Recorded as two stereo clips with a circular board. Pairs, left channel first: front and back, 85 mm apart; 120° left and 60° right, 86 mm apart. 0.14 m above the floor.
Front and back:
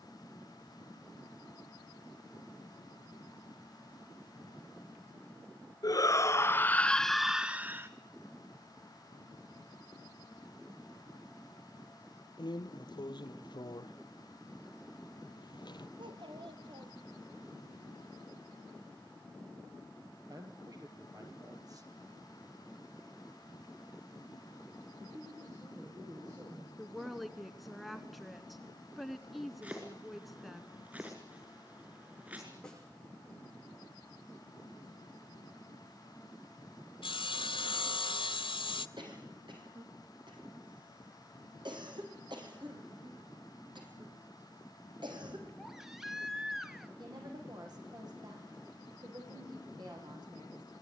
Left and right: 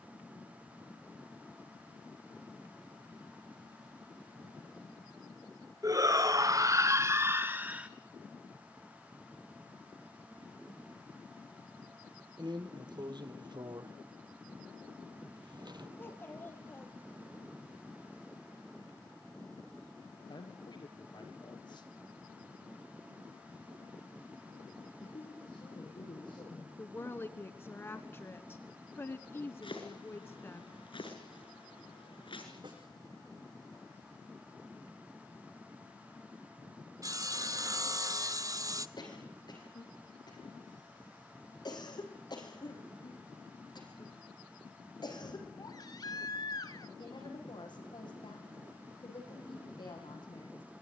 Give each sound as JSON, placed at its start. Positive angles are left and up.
{"t": 5.8, "sound": "a shout", "azimuth_deg": -25, "distance_m": 1.7}
{"t": 12.4, "sound": "a drawer", "azimuth_deg": -30, "distance_m": 1.2}
{"t": 16.0, "sound": "a child speaking", "azimuth_deg": -175, "distance_m": 2.0}
{"t": 20.3, "sound": "a man speaking", "azimuth_deg": 140, "distance_m": 3.5}
{"t": 25.0, "sound": "a woman speaking", "azimuth_deg": 150, "distance_m": 9.0}
{"t": 26.8, "sound": "a woman speaking", "azimuth_deg": 90, "distance_m": 1.2}
{"t": 29.6, "sound": "chopping", "azimuth_deg": 110, "distance_m": 6.0}
{"t": 32.6, "sound": "a snare drum", "azimuth_deg": -80, "distance_m": 8.0}
{"t": 37.0, "sound": "sawing", "azimuth_deg": -10, "distance_m": 0.7}
{"t": 39.0, "sound": "a cough", "azimuth_deg": 155, "distance_m": 6.0}
{"t": 45.6, "sound": "a baby crying", "azimuth_deg": 95, "distance_m": 1.6}
{"t": 47.0, "sound": "a woman speaking", "azimuth_deg": 145, "distance_m": 8.5}